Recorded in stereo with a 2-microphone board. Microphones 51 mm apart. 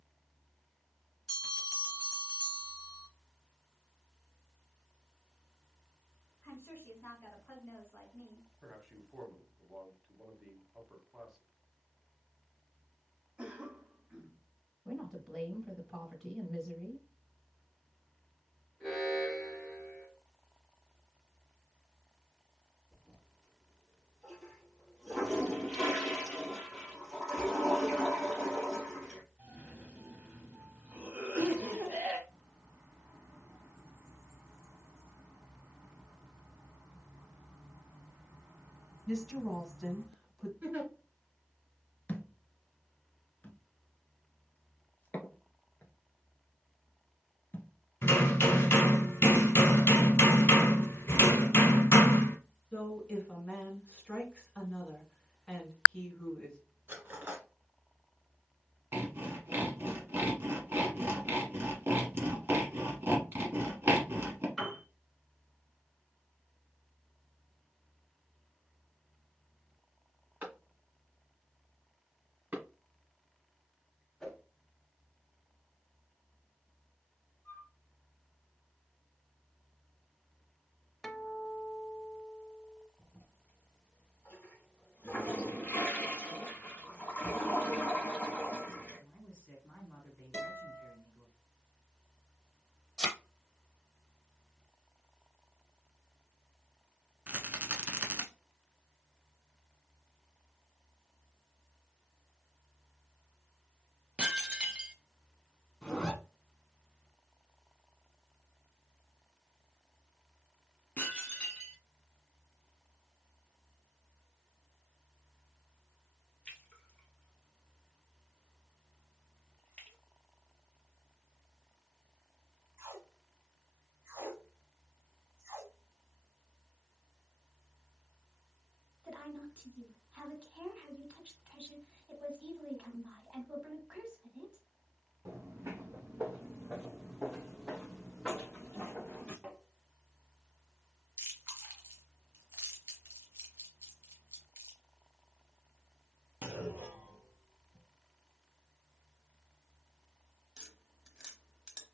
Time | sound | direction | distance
1.3 | a bell | 5° left (ahead or behind) | 3 m
6.4 | a woman speaking | 35° left (ahead or behind) | 1.8 m
8.6 | a man speaking | 10° right (ahead or behind) | 1.1 m
13.4 | a cough | 25° right (ahead or behind) | 1.3 m
14.8 | a woman speaking | 5° left (ahead or behind) | 1.5 m
18.8 | an alarm | 10° left (ahead or behind) | 1.7 m
22.9 | a toilet flushing | 10° left (ahead or behind) | 2 m
29.4 | a cough | 30° right (ahead or behind) | 1.5 m
32.3 | a bird | 50° right (ahead or behind) | 1.8 m
39.1 | a woman speaking | 5° right (ahead or behind) | 1.5 m
40.6 | a giggle | 30° right (ahead or behind) | 3 m
42.1 | a thud | 35° left (ahead or behind) | 0.8 m
48.0 | hammering | 50° left (ahead or behind) | 1.6 m
52.7 | a woman speaking | 20° left (ahead or behind) | 2.5 m
56.9 | cutlery clinking | 40° right (ahead or behind) | 1.8 m
58.9 | sawing | 45° right (ahead or behind) | 1.2 m
64.6 | a piano | centre (ahead or behind) | 2.5 m
70.4 | a clap | 30° right (ahead or behind) | 2 m
74.2 | a whoosh | 10° left (ahead or behind) | 1.1 m
77.5 | a flute | 55° left (ahead or behind) | 0.8 m
81.0 | a guitar | 5° left (ahead or behind) | 0.5 m
83.0 | a toilet flushing | 30° left (ahead or behind) | 2 m
89.0 | a man speaking | 10° left (ahead or behind) | 2.5 m
90.3 | a guitar | 20° left (ahead or behind) | 2 m
93.0 | a thud | 15° left (ahead or behind) | 0.9 m
97.3 | a rattle | 30° right (ahead or behind) | 0.7 m
104.2 | dishes clattering | 20° right (ahead or behind) | 0.6 m
105.8 | a zipper | 15° left (ahead or behind) | 1.0 m
111.0 | dishes clattering | 25° left (ahead or behind) | 1.5 m
116.5 | a splash | 25° left (ahead or behind) | 1.1 m
122.8 | tape being pulled | 50° right (ahead or behind) | 1.2 m
129.0 | a woman speaking | 25° right (ahead or behind) | 1.4 m
135.2 | footsteps | 65° right (ahead or behind) | 1.2 m
139.4 | tapping | 20° right (ahead or behind) | 0.8 m
141.2 | chewing | 45° right (ahead or behind) | 1.8 m
146.4 | a clunk | 35° right (ahead or behind) | 1.2 m
150.6 | tapping | 20° right (ahead or behind) | 1.0 m